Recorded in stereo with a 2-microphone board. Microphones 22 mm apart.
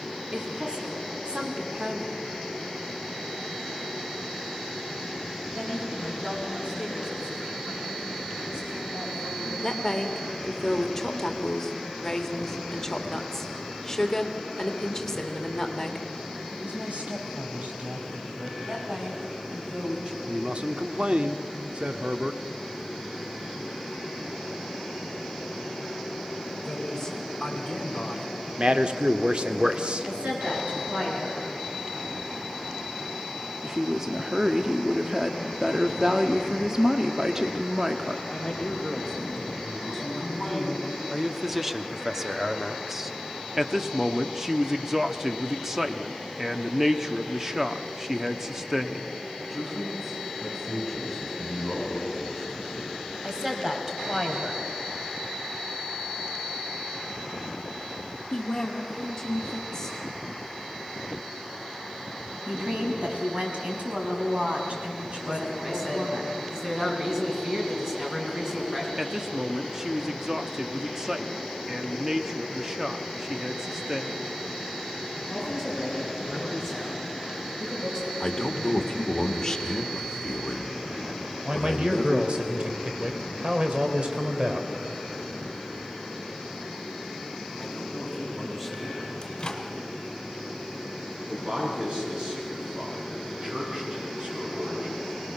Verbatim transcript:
If possible, something permanent. Net bake can fill with chopped apples, raisins and chopped nuts, sugar and a pinch of cinnamon and nutmeg. There's no step covers today. Net bake can fill with... You mustn't complain, said Herbert. Days I began by... Matters grew worse and worse. I said that to quiet her. If he was in a hurry, he would have had better value for his money by taking my car. I do Are you a physician, Professor Aronnax? At this moment, she was exhausted with excitement and the nature of the shock she had sustained. I said that to quiet her. Beware of haunting fits. He dreamed that he went into a little lodge in which was I said, is there no reason to fear that this ever-increasing pressure? At this moment, she was exhausted with excitement and the nature of the shock she had sustained. I don't know if you will understand my feeling. Why, my dear girl, said Mister Pickwick, how has all this come about? I don't know if you understand. But by this is signified that the church takes her origin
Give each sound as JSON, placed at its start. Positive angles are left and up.
{"t": 0.3, "sound": "a woman speaking", "side_deg": -55, "distance_m": 2.0}
{"t": 5.5, "sound": "a woman speaking", "side_deg": -50, "distance_m": 6.0}
{"t": 9.6, "sound": "a woman speaking", "side_deg": 15, "distance_m": 1.8}
{"t": 16.5, "sound": "a woman speaking", "side_deg": -70, "distance_m": 3.5}
{"t": 18.6, "sound": "a woman speaking", "side_deg": -45, "distance_m": 4.5}
{"t": 20.3, "sound": "a man speaking", "side_deg": -55, "distance_m": 1.0}
{"t": 26.6, "sound": "a man speaking", "side_deg": 15, "distance_m": 3.5}
{"t": 28.6, "sound": "a man speaking", "side_deg": -45, "distance_m": 1.2}
{"t": 30.0, "sound": "a woman speaking", "side_deg": -80, "distance_m": 7.5}
{"t": 33.6, "sound": "a woman speaking", "side_deg": -25, "distance_m": 0.8}
{"t": 38.3, "sound": "a man speaking", "side_deg": 15, "distance_m": 1.4}
{"t": 39.6, "sound": "a man speaking", "side_deg": -5, "distance_m": 5.0}
{"t": 41.1, "sound": "a man speaking", "side_deg": -10, "distance_m": 1.0}
{"t": 43.6, "sound": "a man speaking", "side_deg": -20, "distance_m": 0.9}
{"t": 49.4, "sound": "a man speaking", "side_deg": 0, "distance_m": 6.5}
{"t": 53.2, "sound": "a woman speaking", "side_deg": -20, "distance_m": 3.0}
{"t": 58.3, "sound": "a woman speaking", "side_deg": 25, "distance_m": 1.5}
{"t": 62.5, "sound": "a woman speaking", "side_deg": -60, "distance_m": 4.0}
{"t": 65.3, "sound": "a man speaking", "side_deg": -25, "distance_m": 4.0}
{"t": 69.0, "sound": "a man speaking", "side_deg": -25, "distance_m": 1.0}
{"t": 75.3, "sound": "a man speaking", "side_deg": -25, "distance_m": 7.5}
{"t": 78.2, "sound": "a man speaking", "side_deg": 20, "distance_m": 1.9}
{"t": 81.4, "sound": "a man speaking", "side_deg": -50, "distance_m": 2.0}
{"t": 87.6, "sound": "a man speaking", "side_deg": -15, "distance_m": 5.5}
{"t": 89.2, "sound": "a microwave", "side_deg": 30, "distance_m": 2.0}
{"t": 91.3, "sound": "a man speaking", "side_deg": -50, "distance_m": 7.5}